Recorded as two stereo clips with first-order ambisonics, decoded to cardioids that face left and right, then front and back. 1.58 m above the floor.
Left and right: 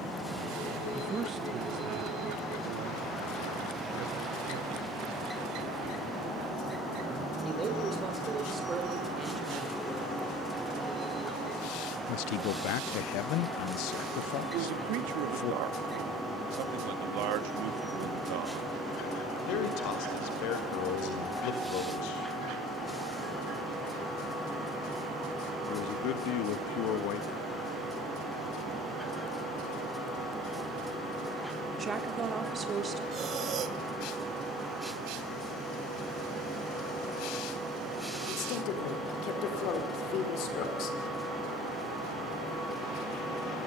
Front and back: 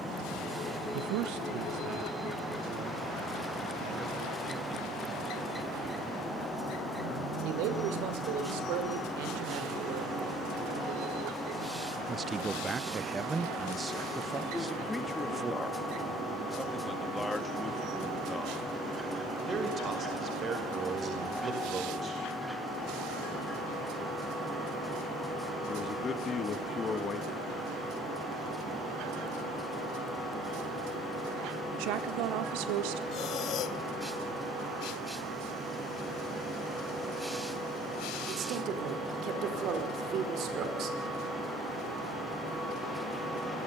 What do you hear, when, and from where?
0.9 s a man speaking: 175° right, 1.2 m; by 6.0 s 100° right, 8 m
7.4 s a man speaking: 165° right, 6.5 m
12.1 s a man speaking: 105° left, 0.8 m
14.5 s a man speaking: 80° right, 2.5 m
19.5 s a man speaking: 110° left, 5 m
25.7 s a man speaking: 65° left, 2 m
31.7 s a woman speaking: 160° right, 4 m
33.1 s breathing: 40° right, 2.5 m
38.3 s a woman speaking: 130° left, 6 m